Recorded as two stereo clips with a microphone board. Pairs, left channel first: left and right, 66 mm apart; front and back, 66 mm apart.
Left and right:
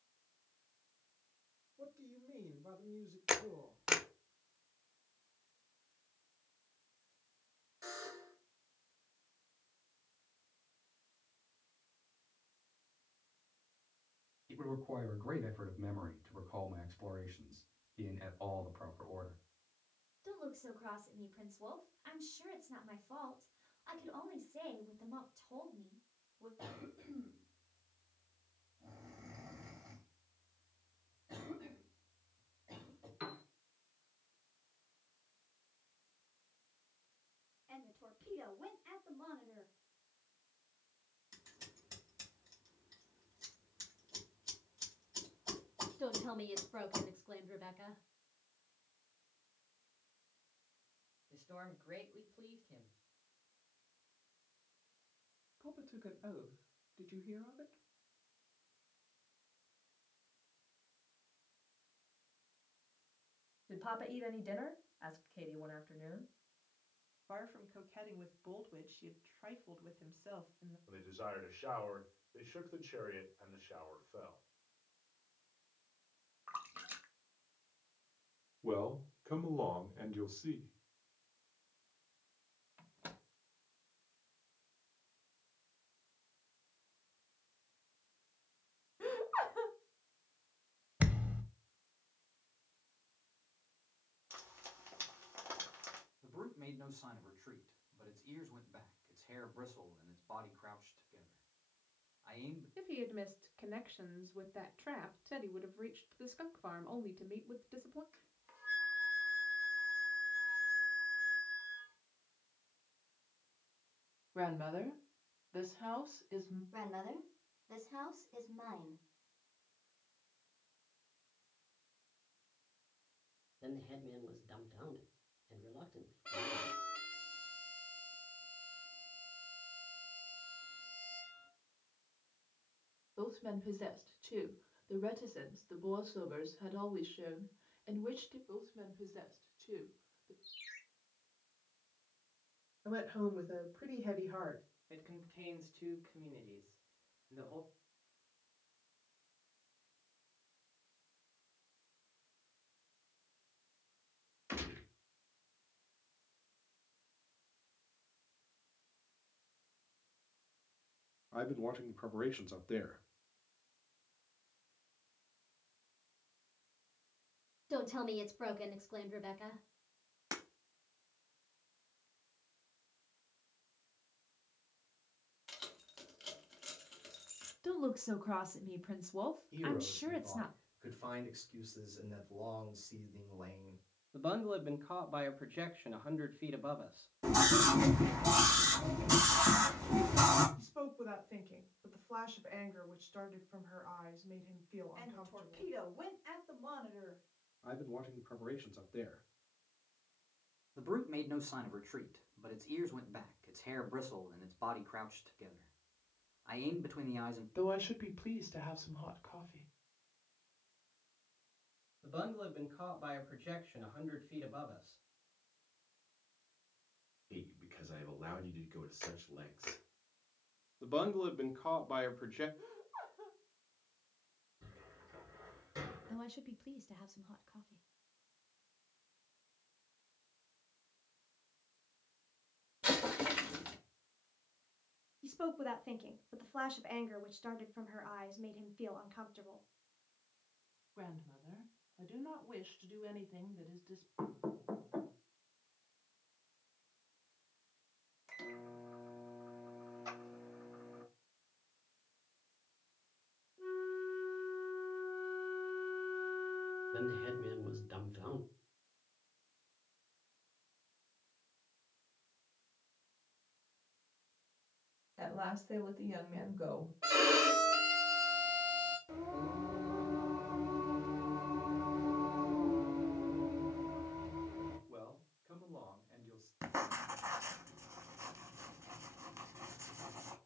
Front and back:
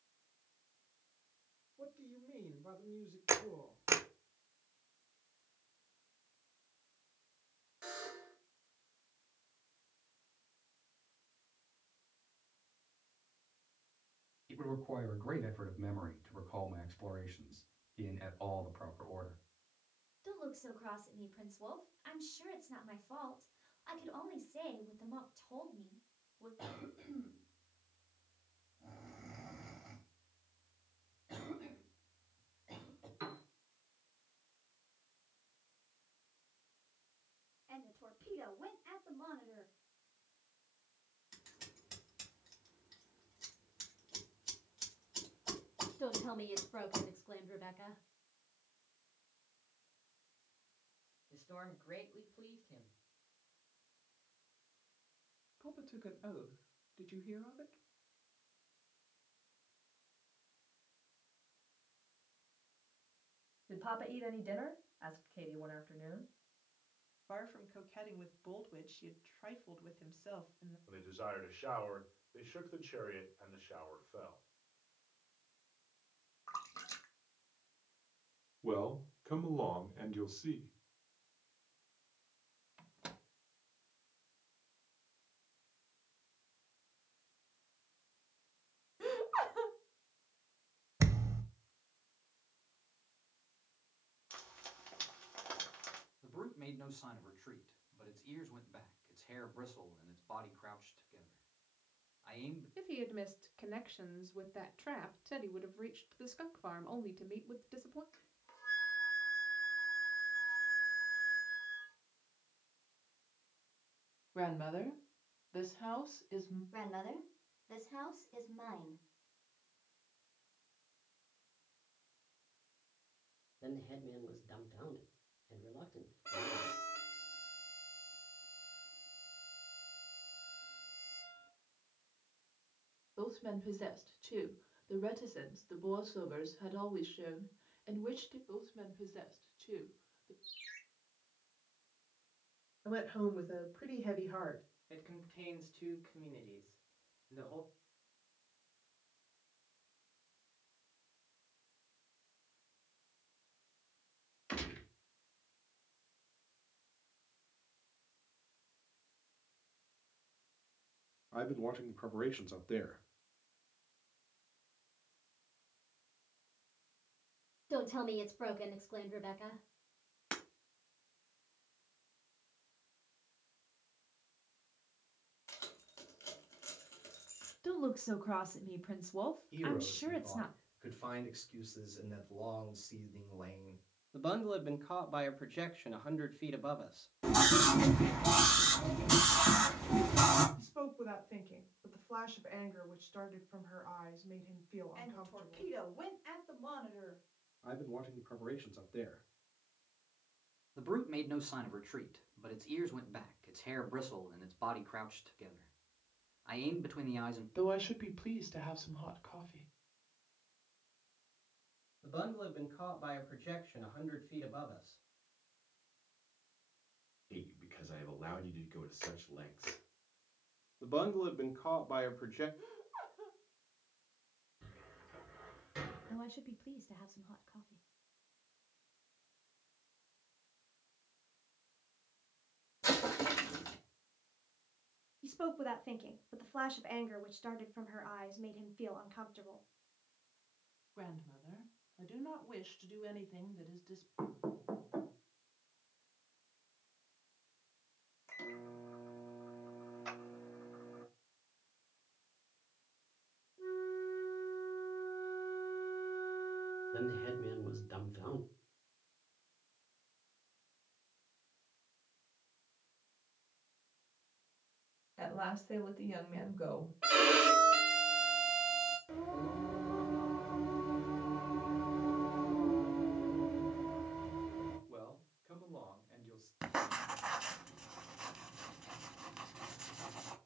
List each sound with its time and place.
1.8 s a man speaking: 120° right, 1.6 m
3.3 s a camera shutter: 165° right, 0.6 m
7.8 s a buzzer: 110° right, 1.8 m
14.5 s a man speaking: 95° right, 3 m
20.2 s a woman speaking: 85° right, 2.5 m
26.6 s a cough: 90° right, 3 m
33.2 s a piano: 150° right, 1.8 m
37.7 s a woman speaking: 135° right, 1.6 m
41.3 s scissors: 95° right, 2.5 m
46.0 s a woman speaking: 40° right, 1.0 m
51.3 s a man speaking: 40° right, 2 m
55.6 s a woman speaking: 85° right, 1.5 m
63.7 s a woman speaking: 170° right, 1.2 m
67.3 s a woman speaking: 70° right, 1.1 m
70.9 s a man speaking: 110° right, 2 m
76.5 s a splash: 30° right, 0.7 m
78.6 s a man speaking: 105° right, 1.6 m
82.8 s a microwave: 120° right, 0.5 m
89.0 s laughter: 80° left, 1.0 m
91.0 s a thud: 150° right, 0.5 m
94.3 s frying: 60° right, 1.5 m
96.2 s a man speaking: 85° right, 1.7 m
102.8 s a woman speaking: 120° right, 0.9 m
108.1 s a flute: 35° right, 1.3 m
114.3 s a woman speaking: 50° right, 1.4 m
116.7 s a woman speaking: 65° right, 2.0 m
123.6 s a man speaking: 20° right, 1.6 m
126.2 s a violin: 25° left, 0.7 m
133.2 s a woman speaking: 120° right, 1.4 m
138.5 s a woman speaking: 105° right, 1.3 m
140.4 s a ringtone: 75° right, 2.5 m
142.8 s a woman speaking: 70° right, 2.0 m
144.9 s a man speaking: 75° right, 1.4 m
154.5 s a gunshot: 65° right, 1.0 m
161.3 s a man speaking: 40° left, 0.6 m
167.7 s a woman speaking: 20° right, 1.3 m
170.3 s breaking glass: 70° right, 0.9 m
175.5 s keys jangling: straight ahead, 0.7 m
177.6 s a woman speaking: 35° right, 0.6 m
179.5 s a man speaking: 100° right, 2.5 m
184.1 s a man speaking: 105° right, 0.6 m
187.2 s a scream: 80° right, 2.5 m
190.6 s a woman speaking: 130° right, 2 m
194.9 s a woman speaking: 90° right, 2.5 m
197.6 s a man speaking: 45° left, 0.8 m
200.8 s a man speaking: 110° right, 1.0 m
207.6 s a woman speaking: 60° left, 1.0 m
212.0 s a man speaking: 25° right, 2.5 m
217.3 s a man speaking: 50° right, 1.9 m
219.0 s a camera shutter: 40° left, 1.1 m
220.8 s a man speaking: 15° left, 0.9 m
222.6 s laughter: 105° right, 2 m
224.6 s a cupboard door: 95° right, 1.8 m
226.1 s a woman speaking: 5° right, 0.7 m
232.8 s an explosion: 25° right, 1.4 m
235.2 s a woman speaking: 135° right, 0.7 m
241.0 s a woman speaking: 75° right, 1.3 m
244.2 s knocking: 125° right, 1.5 m
248.3 s a microwave: 5° right, 1.0 m
250.1 s a clap: 95° right, 3 m
253.6 s a flute: 15° left, 0.8 m
256.9 s a man speaking: 30° right, 1.8 m
265.2 s a woman speaking: 60° right, 2.0 m
267.0 s a violin: 105° right, 1.5 m
269.1 s singing: 85° right, 3 m
274.9 s a man speaking: 80° right, 1.9 m
276.6 s writing: 105° right, 0.6 m